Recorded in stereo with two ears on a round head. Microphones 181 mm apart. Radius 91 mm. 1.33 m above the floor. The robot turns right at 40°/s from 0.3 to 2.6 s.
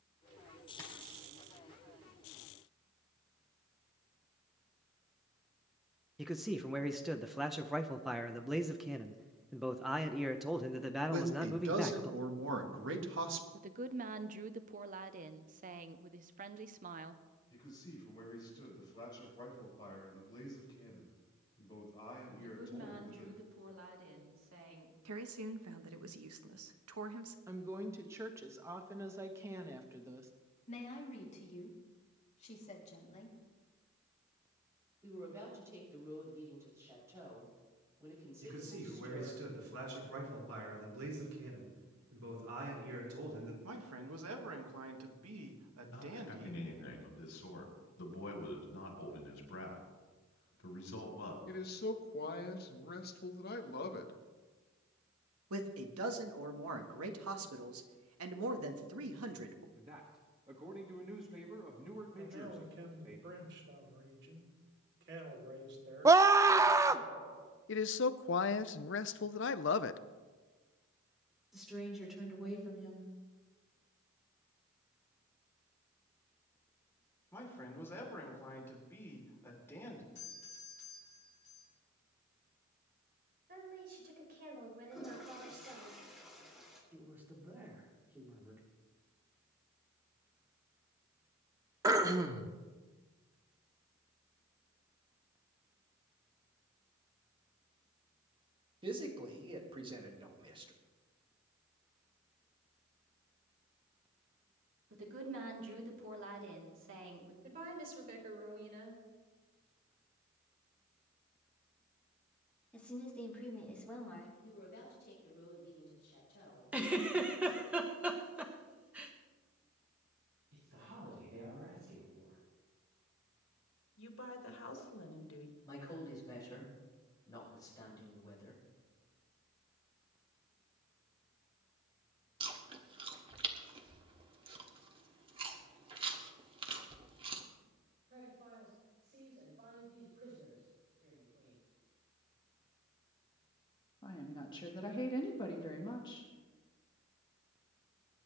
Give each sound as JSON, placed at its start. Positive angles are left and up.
{"t": 0.8, "sound": "a dropped coin", "side_deg": 20, "distance_m": 4.0}
{"t": 6.2, "sound": "a man speaking", "side_deg": 0, "distance_m": 0.6}
{"t": 11.1, "sound": "a man speaking", "side_deg": -65, "distance_m": 1.5}
{"t": 13.5, "sound": "a woman speaking", "side_deg": -40, "distance_m": 0.8}
{"t": 17.5, "sound": "a man speaking", "side_deg": 20, "distance_m": 6.5}
{"t": 22.3, "sound": "a woman speaking", "side_deg": -75, "distance_m": 3.5}
{"t": 25.1, "sound": "a woman speaking", "side_deg": -85, "distance_m": 1.2}
{"t": 27.5, "sound": "a woman speaking", "side_deg": -15, "distance_m": 1.3}
{"t": 30.7, "sound": "a woman speaking", "side_deg": 35, "distance_m": 3.0}
{"t": 35.0, "sound": "a woman speaking", "side_deg": -15, "distance_m": 7.0}
{"t": 38.4, "sound": "a man speaking", "side_deg": -85, "distance_m": 5.5}
{"t": 43.6, "sound": "a man speaking", "side_deg": -85, "distance_m": 2.0}
{"t": 45.9, "sound": "a man speaking", "side_deg": 85, "distance_m": 4.5}
{"t": 51.5, "sound": "a man speaking", "side_deg": 50, "distance_m": 1.4}
{"t": 55.5, "sound": "a man speaking", "side_deg": -80, "distance_m": 1.6}
{"t": 59.8, "sound": "a man speaking", "side_deg": -25, "distance_m": 1.7}
{"t": 62.2, "sound": "a man speaking", "side_deg": -60, "distance_m": 3.5}
{"t": 66.0, "sound": "a scream", "side_deg": -15, "distance_m": 0.6}
{"t": 67.7, "sound": "a man speaking", "side_deg": 60, "distance_m": 0.6}
{"t": 71.5, "sound": "a woman speaking", "side_deg": 0, "distance_m": 5.5}
{"t": 77.3, "sound": "a man speaking", "side_deg": 10, "distance_m": 3.5}
{"t": 80.2, "sound": "a doorbell", "side_deg": 35, "distance_m": 7.0}
{"t": 83.5, "sound": "a woman speaking", "side_deg": -50, "distance_m": 6.0}
{"t": 84.9, "sound": "a toilet flushing", "side_deg": 0, "distance_m": 3.5}
{"t": 86.9, "sound": "a man speaking", "side_deg": -10, "distance_m": 3.5}
{"t": 91.8, "sound": "throat clearing", "side_deg": -15, "distance_m": 0.9}
{"t": 98.8, "sound": "a man speaking", "side_deg": -25, "distance_m": 2.0}
{"t": 104.9, "sound": "a woman speaking", "side_deg": -70, "distance_m": 3.5}
{"t": 107.4, "sound": "a woman speaking", "side_deg": -45, "distance_m": 3.5}
{"t": 112.7, "sound": "a woman speaking", "side_deg": 5, "distance_m": 3.5}
{"t": 114.4, "sound": "a woman speaking", "side_deg": 55, "distance_m": 6.0}
{"t": 116.7, "sound": "a giggle", "side_deg": -5, "distance_m": 1.2}
{"t": 120.5, "sound": "a woman speaking", "side_deg": -80, "distance_m": 8.0}
{"t": 124.0, "sound": "a woman speaking", "side_deg": 70, "distance_m": 2.0}
{"t": 125.6, "sound": "a man speaking", "side_deg": 20, "distance_m": 7.0}
{"t": 132.4, "sound": "chewing", "side_deg": -25, "distance_m": 1.2}
{"t": 138.1, "sound": "a man speaking", "side_deg": -55, "distance_m": 5.5}
{"t": 144.0, "sound": "a woman speaking", "side_deg": 25, "distance_m": 1.6}